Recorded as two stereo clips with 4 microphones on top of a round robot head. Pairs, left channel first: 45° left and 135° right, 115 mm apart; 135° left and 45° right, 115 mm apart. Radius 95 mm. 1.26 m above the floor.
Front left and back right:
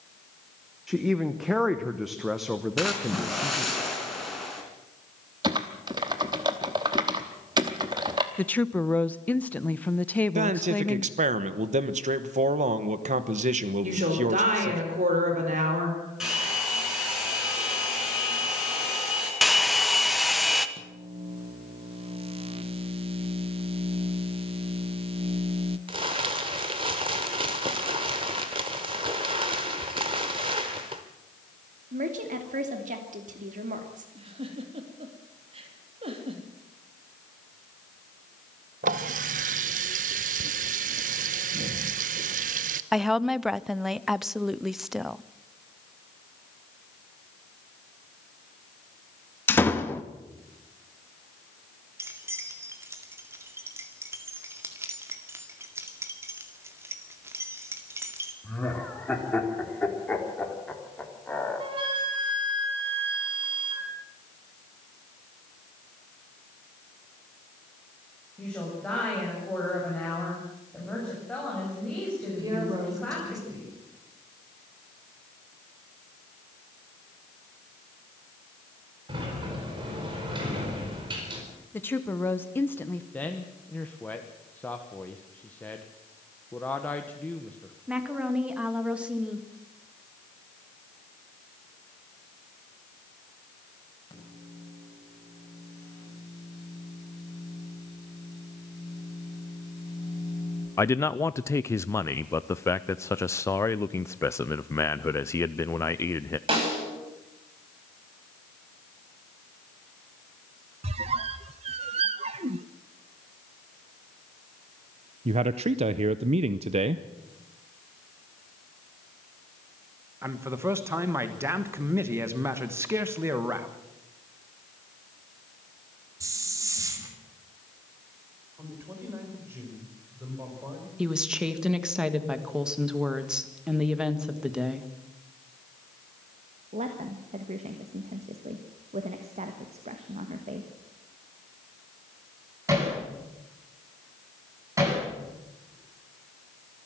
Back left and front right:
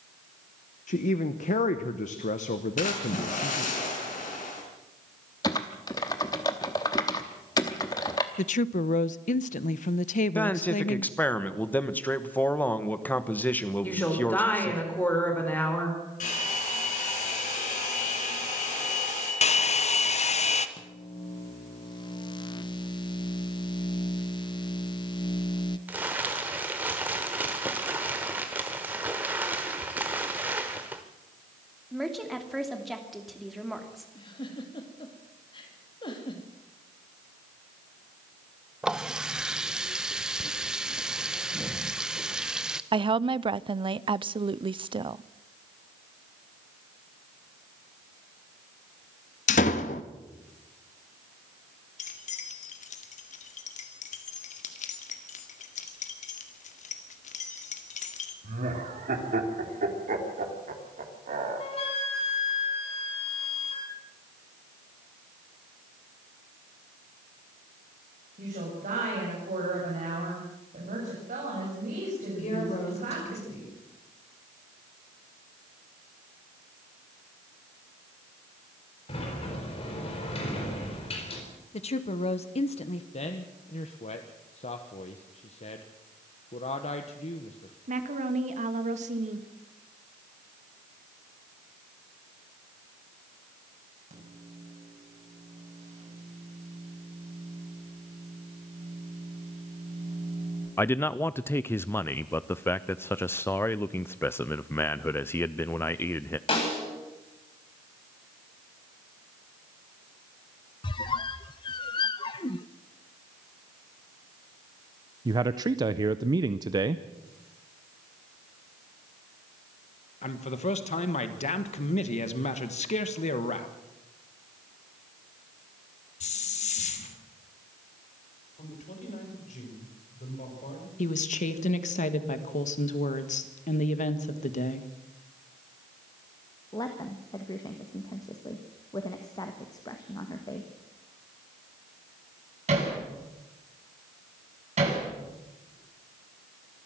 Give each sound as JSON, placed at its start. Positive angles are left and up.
{"t": 0.9, "sound": "a man speaking", "azimuth_deg": 135, "distance_m": 0.9}
{"t": 2.8, "sound": "a splash", "azimuth_deg": 135, "distance_m": 5.0}
{"t": 5.4, "sound": "typing on a keyboard", "azimuth_deg": -175, "distance_m": 0.8}
{"t": 8.4, "sound": "a woman speaking", "azimuth_deg": 120, "distance_m": 0.7}
{"t": 10.3, "sound": "a man speaking", "azimuth_deg": -150, "distance_m": 1.3}
{"t": 13.8, "sound": "a woman speaking", "azimuth_deg": -150, "distance_m": 5.0}
{"t": 16.2, "sound": "a hair dryer", "azimuth_deg": 140, "distance_m": 8.0}
{"t": 19.4, "sound": "a hair dryer", "azimuth_deg": 135, "distance_m": 1.3}
{"t": 20.8, "sound": "a microwave", "azimuth_deg": -175, "distance_m": 1.0}
{"t": 25.9, "sound": "crumpling", "azimuth_deg": -115, "distance_m": 1.0}
{"t": 31.9, "sound": "a woman speaking", "azimuth_deg": -135, "distance_m": 2.5}
{"t": 34.1, "sound": "a giggle", "azimuth_deg": -175, "distance_m": 3.0}
{"t": 38.8, "sound": "a running tap", "azimuth_deg": -130, "distance_m": 0.5}
{"t": 42.9, "sound": "a woman speaking", "azimuth_deg": -50, "distance_m": 0.6}
{"t": 49.5, "sound": "a door slam", "azimuth_deg": 115, "distance_m": 0.8}
{"t": 52.0, "sound": "keys jangling", "azimuth_deg": 155, "distance_m": 2.0}
{"t": 58.4, "sound": "laughter", "azimuth_deg": -35, "distance_m": 3.5}
{"t": 61.6, "sound": "a flute", "azimuth_deg": 175, "distance_m": 3.0}
{"t": 68.4, "sound": "a woman speaking", "azimuth_deg": -35, "distance_m": 6.5}
{"t": 72.4, "sound": "a woman speaking", "azimuth_deg": 165, "distance_m": 7.0}
{"t": 79.1, "sound": "a sliding door", "azimuth_deg": 175, "distance_m": 4.5}
{"t": 81.7, "sound": "a woman speaking", "azimuth_deg": 115, "distance_m": 1.1}
{"t": 83.1, "sound": "a man speaking", "azimuth_deg": 120, "distance_m": 1.4}
{"t": 87.9, "sound": "a woman speaking", "azimuth_deg": -55, "distance_m": 2.0}
{"t": 94.1, "sound": "a microwave", "azimuth_deg": -15, "distance_m": 7.0}
{"t": 100.8, "sound": "a man speaking", "azimuth_deg": 85, "distance_m": 0.6}
{"t": 106.5, "sound": "a snare drum", "azimuth_deg": 180, "distance_m": 10.0}
{"t": 110.8, "sound": "a squeak", "azimuth_deg": -175, "distance_m": 0.6}
{"t": 115.2, "sound": "a man speaking", "azimuth_deg": -100, "distance_m": 0.5}
{"t": 120.2, "sound": "a man speaking", "azimuth_deg": 155, "distance_m": 1.6}
{"t": 126.2, "sound": "a hiss", "azimuth_deg": 160, "distance_m": 1.9}
{"t": 128.6, "sound": "a man speaking", "azimuth_deg": 155, "distance_m": 5.0}
{"t": 131.0, "sound": "a woman speaking", "azimuth_deg": 140, "distance_m": 1.6}
{"t": 136.7, "sound": "a woman speaking", "azimuth_deg": -165, "distance_m": 1.5}
{"t": 142.7, "sound": "hammering", "azimuth_deg": -70, "distance_m": 8.0}